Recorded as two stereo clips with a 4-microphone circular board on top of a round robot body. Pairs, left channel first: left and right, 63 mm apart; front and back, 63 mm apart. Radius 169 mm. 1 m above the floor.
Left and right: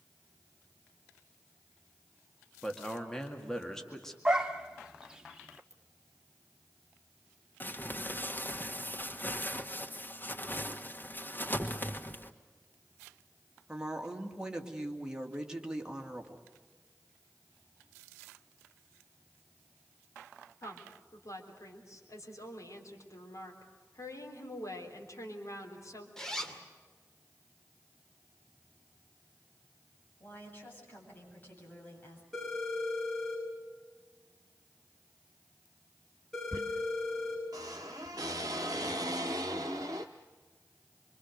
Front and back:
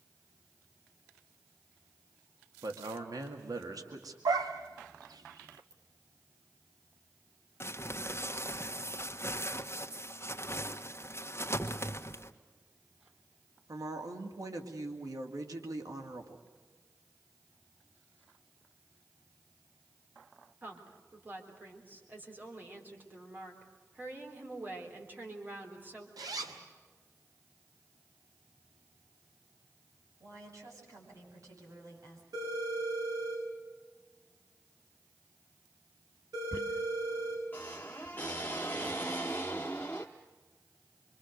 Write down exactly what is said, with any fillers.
But our man of letters quits. From our own point of view, we are rigidly honorable. Come, replied the prince, as his only answer to the remark, hurrying him away and turning round with so... Why a trust company particularly as...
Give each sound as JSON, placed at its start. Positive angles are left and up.
{"t": 2.6, "sound": "a man speaking", "azimuth_deg": 175, "distance_m": 2.0}
{"t": 4.2, "sound": "a dog barking", "azimuth_deg": -165, "distance_m": 0.9}
{"t": 5.7, "sound": "a ringtone", "azimuth_deg": 175, "distance_m": 8.0}
{"t": 7.6, "sound": "crumpling", "azimuth_deg": 40, "distance_m": 1.6}
{"t": 13.7, "sound": "a woman speaking", "azimuth_deg": -165, "distance_m": 2.5}
{"t": 20.6, "sound": "a woman speaking", "azimuth_deg": 120, "distance_m": 3.5}
{"t": 26.2, "sound": "a zipper", "azimuth_deg": 175, "distance_m": 2.5}
{"t": 30.2, "sound": "a woman speaking", "azimuth_deg": 150, "distance_m": 8.0}
{"t": 32.3, "sound": "a phone ringing", "azimuth_deg": 180, "distance_m": 9.0}
{"t": 36.5, "sound": "a squeak", "azimuth_deg": -65, "distance_m": 0.5}